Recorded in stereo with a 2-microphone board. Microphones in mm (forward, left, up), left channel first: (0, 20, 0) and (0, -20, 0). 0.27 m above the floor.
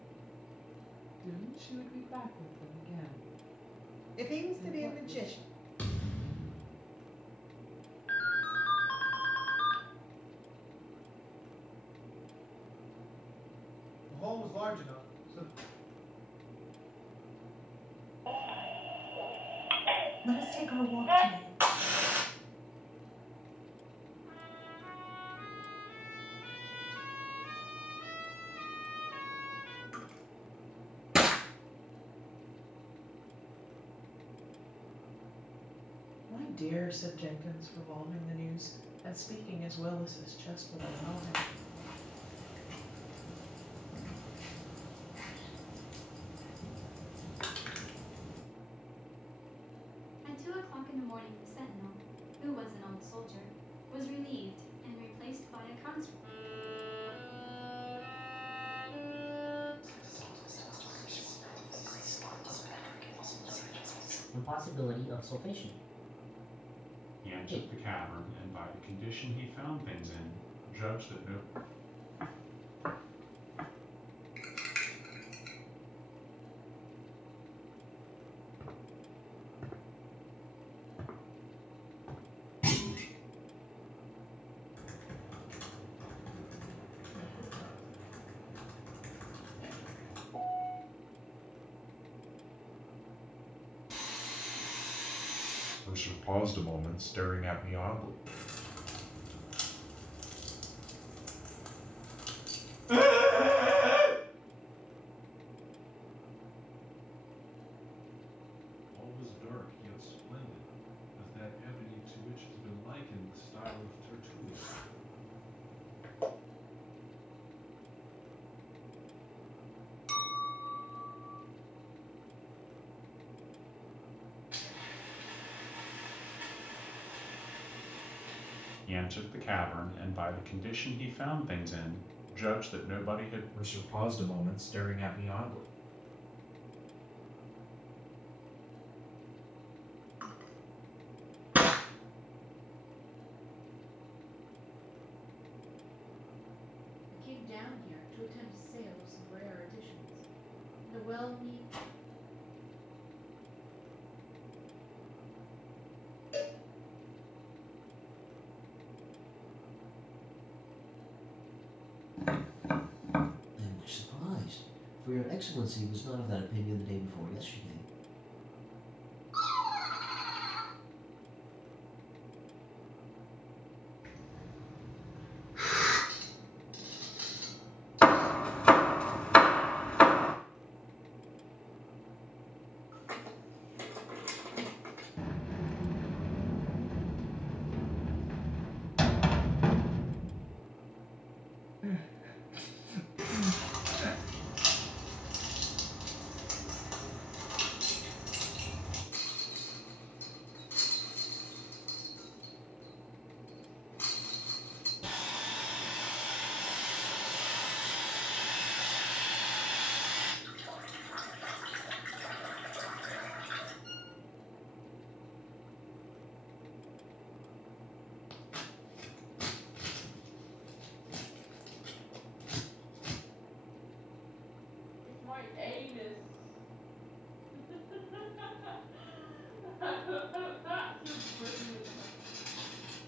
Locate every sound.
1.2 s a woman speaking: 15° right (ahead or behind), 0.9 m; by 5.2 s 25° left (ahead or behind), 1.9 m
4.2 s a woman speaking: 15° right (ahead or behind), 1.1 m
5.8 s a thud: 35° left (ahead or behind), 1.6 m
8.1 s a ringtone: 45° left (ahead or behind), 0.6 m
14.1 s a man speaking: 35° left (ahead or behind), 3 m
15.6 s a gunshot: 35° left (ahead or behind), 3 m
18.3 s a baby crying: 55° right (ahead or behind), 0.6 m
20.2 s a woman speaking: 10° left (ahead or behind), 1.7 m
21.6 s a crack: 70° right (ahead or behind), 1.4 m
24.2 s a trumpet: 35° right (ahead or behind), 2 m
29.9 s crushing: 15° right (ahead or behind), 0.9 m
36.3 s a woman speaking: 30° left (ahead or behind), 1.2 m
40.8 s ticking: 15° left (ahead or behind), 1.1 m
47.4 s crushing: 25° left (ahead or behind), 0.9 m
50.2 s a woman speaking: 15° right (ahead or behind), 1.9 m
56.2 s a violin: 35° right (ahead or behind), 1.6 m
59.8 s whispering: 35° left (ahead or behind), 1.1 m
64.3 s a man speaking: 35° left (ahead or behind), 1.8 m
67.2 s a man speaking: 40° right (ahead or behind), 2 m
71.5 s footsteps: 60° right (ahead or behind), 1.4 m; by 73.7 s 5° right (ahead or behind), 1.6 m
74.4 s a rattle: 10° left (ahead or behind), 1.1 m
78.6 s footsteps: 60° right (ahead or behind), 1.8 m; by 82.3 s 15° left (ahead or behind), 2 m
82.6 s a clunk: 45° left (ahead or behind), 0.9 m
84.8 s typing on a keyboard: 35° left (ahead or behind), 1.6 m
90.3 s a piano: 40° left (ahead or behind), 2 m
93.9 s sawing: 5° left (ahead or behind), 1.7 m
95.8 s a man speaking: 30° left (ahead or behind), 0.9 m
98.3 s keys jangling: 25° left (ahead or behind), 0.7 m
102.9 s a scream: 35° right (ahead or behind), 2 m
108.9 s a man speaking: 30° left (ahead or behind), 1.5 m
113.7 s a zipper: 50° left (ahead or behind), 1.8 m
120.1 s a clink: 15° left (ahead or behind), 0.9 m
124.5 s a blender: 45° right (ahead or behind), 1.8 m
128.9 s a man speaking: 15° left (ahead or behind), 0.9 m
133.5 s a man speaking: centre (ahead or behind), 2.5 m
140.2 s crushing: 45° right (ahead or behind), 0.6 m
147.1 s a woman speaking: 20° left (ahead or behind), 2 m
151.7 s a whoosh: 15° left (ahead or behind), 1.2 m
156.3 s a cowbell: 60° left (ahead or behind), 1.3 m
162.2 s tapping: 25° left (ahead or behind), 0.6 m
163.6 s a man speaking: 10° right (ahead or behind), 2 m
169.3 s laughter: 10° left (ahead or behind), 1.1 m
174.0 s breathing: 10° left (ahead or behind), 3 m
176.1 s a clink: 45° right (ahead or behind), 0.9 m
178.0 s hammering: 30° left (ahead or behind), 0.6 m
182.9 s a squeak: 80° right, 0.9 m
185.2 s a sliding door: 20° left (ahead or behind), 0.5 m
191.8 s crying: 45° right (ahead or behind), 0.5 m
193.2 s keys jangling: 20° right (ahead or behind), 1.2 m
199.1 s a rattle: 65° left (ahead or behind), 0.7 m
205.0 s sawing: 15° right (ahead or behind), 1.3 m
210.4 s a running tap: 35° left (ahead or behind), 2.5 m
213.8 s a violin: 30° left (ahead or behind), 1.5 m
218.3 s scissors: 30° left (ahead or behind), 1.3 m
225.1 s laughter: 35° right (ahead or behind), 1.2 m
231.1 s dripping: 20° left (ahead or behind), 2.5 m